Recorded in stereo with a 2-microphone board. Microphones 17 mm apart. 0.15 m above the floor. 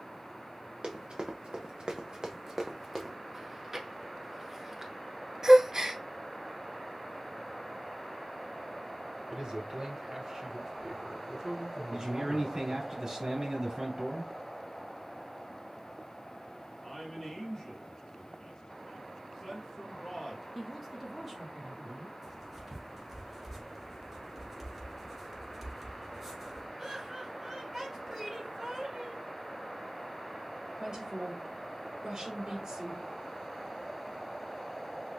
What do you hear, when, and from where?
0.8 s running footsteps: 85° right, 1.0 m; by 3.1 s 5° left (ahead or behind), 0.8 m
3.3 s chewing: 20° right (ahead or behind), 0.8 m
5.4 s a gasp: 40° right (ahead or behind), 1.0 m
9.3 s a man speaking: 35° right (ahead or behind), 1.2 m
11.9 s a man speaking: 35° right (ahead or behind), 1.8 m
16.8 s a man speaking: 30° left (ahead or behind), 1.4 m
20.6 s a woman speaking: 5° left (ahead or behind), 1.1 m
22.2 s writing: 5° right (ahead or behind), 1.4 m
26.8 s laughter: 20° right (ahead or behind), 1.6 m
30.8 s a woman speaking: 45° right (ahead or behind), 1.6 m